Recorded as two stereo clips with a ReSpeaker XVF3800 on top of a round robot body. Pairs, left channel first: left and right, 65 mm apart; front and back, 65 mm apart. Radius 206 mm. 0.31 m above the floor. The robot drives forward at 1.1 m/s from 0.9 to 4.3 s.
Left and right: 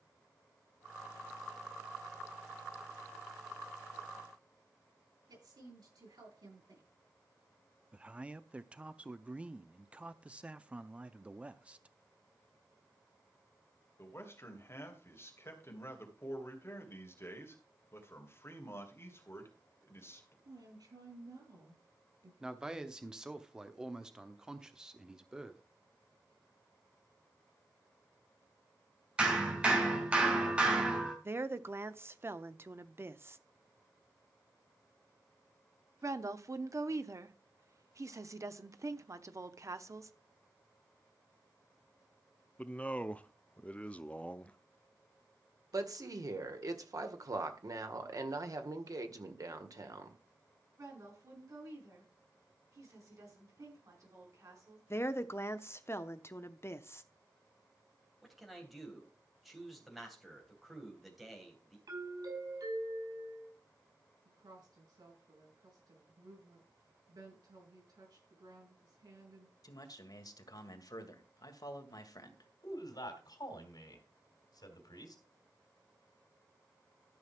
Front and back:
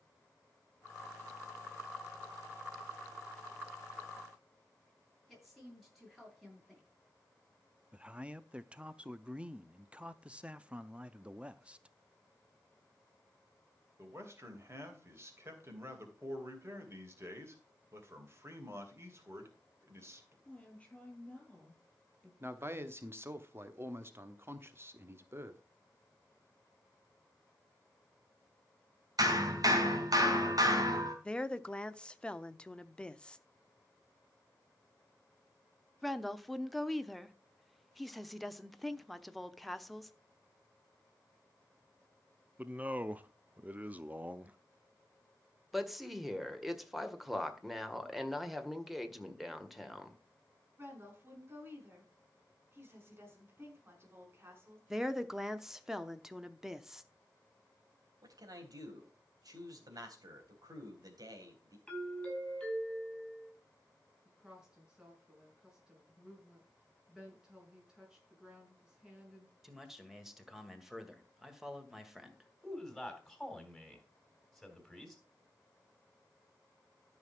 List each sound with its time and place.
5.3 s a woman speaking: 90° right, 7.5 m
7.9 s a man speaking: 135° right, 0.9 m
14.0 s a man speaking: 135° left, 3 m
20.4 s a woman speaking: 70° right, 7 m
22.4 s a man speaking: 165° right, 1.4 m
29.2 s hammering: 165° right, 3 m
31.2 s a woman speaking: 65° right, 1.2 m
36.0 s a woman speaking: 90° right, 1.2 m
42.6 s a man speaking: 140° left, 0.9 m
45.7 s a woman speaking: 90° right, 2 m
50.8 s a woman speaking: 125° right, 5.5 m
54.9 s a woman speaking: 100° left, 1.1 m
58.2 s a man speaking: straight behind, 3.5 m
61.9 s a doorbell: 80° right, 8 m
64.2 s a woman speaking: 100° right, 5.5 m
69.6 s a man speaking: 95° left, 2 m
72.6 s a man speaking: 85° left, 3 m